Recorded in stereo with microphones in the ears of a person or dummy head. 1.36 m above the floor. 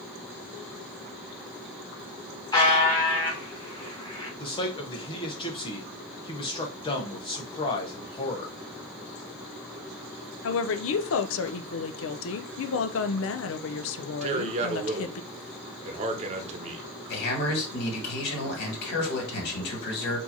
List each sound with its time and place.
2.5 s a buzzer: 20° left (ahead or behind), 1.8 m
4.4 s a man speaking: 30° left (ahead or behind), 0.9 m
10.4 s a woman speaking: 70° left (ahead or behind), 0.6 m
14.2 s a man speaking: 35° right (ahead or behind), 0.9 m
17.1 s a man speaking: 60° left (ahead or behind), 2 m